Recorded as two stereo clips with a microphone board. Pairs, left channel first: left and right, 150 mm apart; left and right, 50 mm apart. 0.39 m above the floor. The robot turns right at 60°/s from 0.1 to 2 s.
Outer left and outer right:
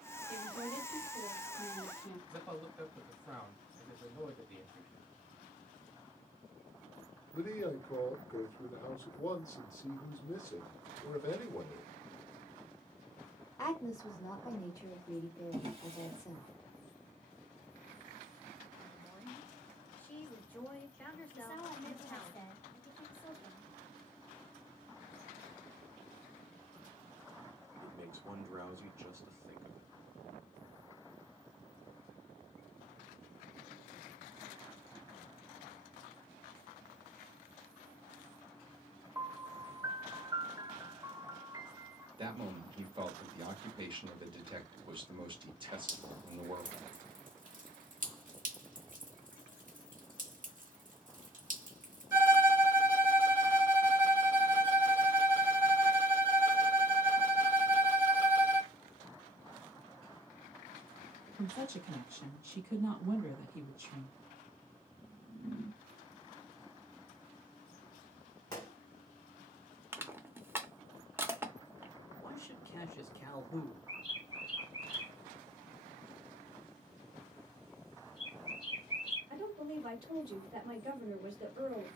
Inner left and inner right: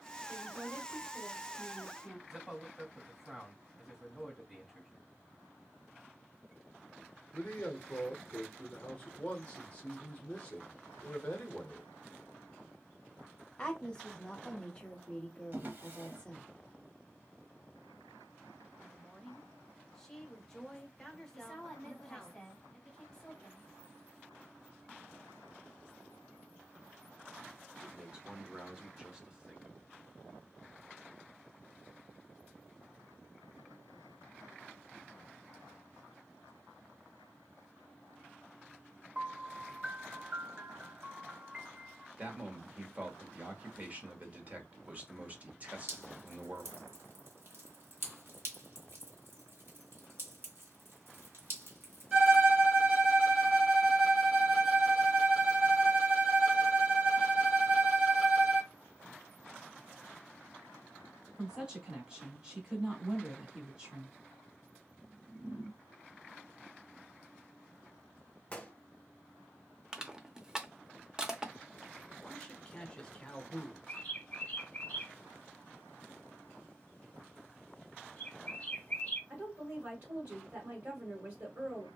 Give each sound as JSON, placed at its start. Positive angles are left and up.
{"t": 0.3, "sound": "a woman speaking", "azimuth_deg": -105, "distance_m": 1.3}
{"t": 2.3, "sound": "a man speaking", "side_deg": -10, "distance_m": 2.0}
{"t": 7.3, "sound": "a man speaking", "side_deg": 20, "distance_m": 0.8}
{"t": 13.6, "sound": "a woman speaking", "side_deg": 20, "distance_m": 0.9}
{"t": 15.5, "sound": "a drawer", "side_deg": -40, "distance_m": 0.9}
{"t": 18.8, "sound": "a woman speaking", "side_deg": 10, "distance_m": 0.9}
{"t": 21.3, "sound": "a woman speaking", "side_deg": 10, "distance_m": 1.3}
{"t": 27.8, "sound": "a man speaking", "side_deg": -20, "distance_m": 0.9}
{"t": 39.1, "sound": "a piano", "side_deg": -20, "distance_m": 0.5}
{"t": 42.2, "sound": "a man speaking", "side_deg": -30, "distance_m": 0.9}
{"t": 45.9, "sound": "dripping", "side_deg": -60, "distance_m": 1.1}
{"t": 52.1, "sound": "a violin", "side_deg": -10, "distance_m": 1.5}
{"t": 61.4, "sound": "a woman speaking", "side_deg": -20, "distance_m": 1.2}
{"t": 65.0, "sound": "a whoosh", "side_deg": -65, "distance_m": 1.4}
{"t": 68.5, "sound": "a gunshot", "side_deg": 25, "distance_m": 1.4}
{"t": 69.9, "sound": "crushing", "side_deg": -15, "distance_m": 0.5}
{"t": 72.2, "sound": "a man speaking", "side_deg": 20, "distance_m": 0.8}
{"t": 73.9, "sound": "a bird", "side_deg": 30, "distance_m": 1.6}
{"t": 79.3, "sound": "a woman speaking", "side_deg": -40, "distance_m": 1.4}